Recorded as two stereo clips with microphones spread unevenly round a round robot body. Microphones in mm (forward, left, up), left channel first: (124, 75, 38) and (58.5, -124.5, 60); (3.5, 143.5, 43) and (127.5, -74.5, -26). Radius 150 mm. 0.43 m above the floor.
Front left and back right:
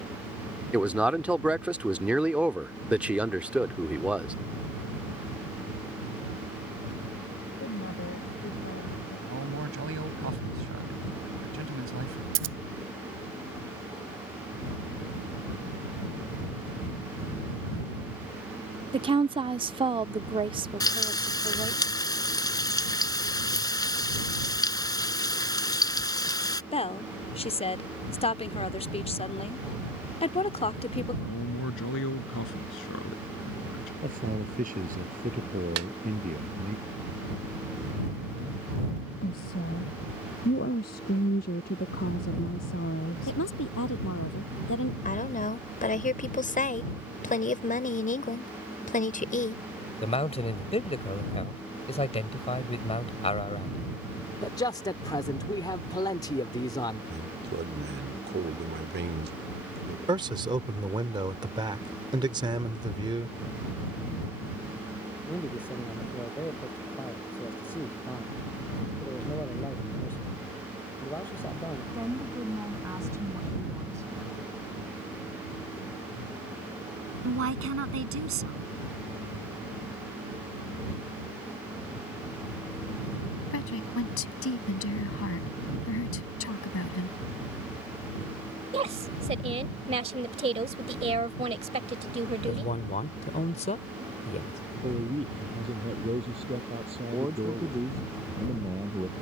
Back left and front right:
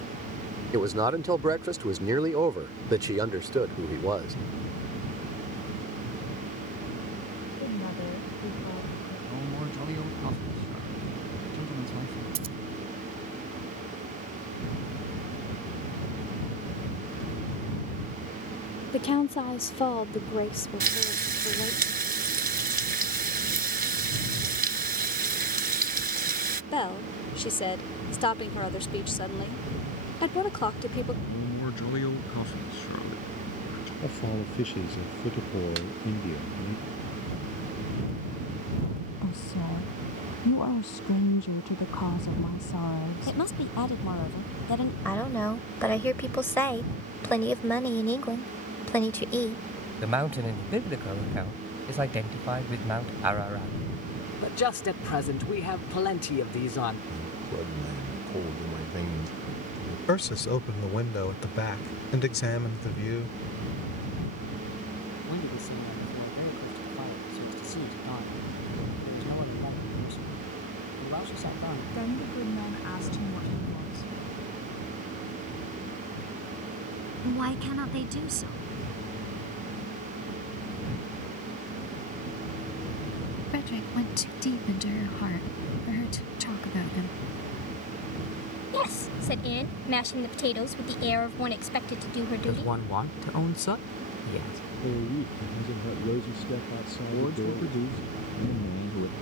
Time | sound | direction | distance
0.7 | a man speaking | 20° right | ?
7.6 | a woman speaking | 95° left | ?
9.3 | a man speaking | 125° right | ?
12.3 | scissors | 110° right | ?
18.9 | a woman speaking | 160° right | ?
20.8 | frying | straight ahead | ?
26.7 | a woman speaking | 40° left | ?
31.2 | a man speaking | 105° left | ?
34.0 | a man speaking | 170° right | ?
35.8 | a snare drum | 110° right | ?
39.2 | a woman speaking | 130° left | ?
43.3 | a woman speaking | 115° left | ?
45.0 | a woman speaking | 30° left | ?
50.0 | a man speaking | 15° left | ?
54.4 | a man speaking | 125° left | ?
57.1 | a man speaking | 110° right | ?
60.1 | a man speaking | straight behind | ?
65.3 | a man speaking | 155° left | ?
71.9 | a woman speaking | 170° left | ?
77.2 | a woman speaking | 100° right | ?
83.5 | a woman speaking | 85° left | ?
88.7 | a woman speaking | 175° right | ?
92.5 | a man speaking | 120° left | ?
94.8 | a man speaking | straight behind | ?
97.0 | a man speaking | 170° left | ?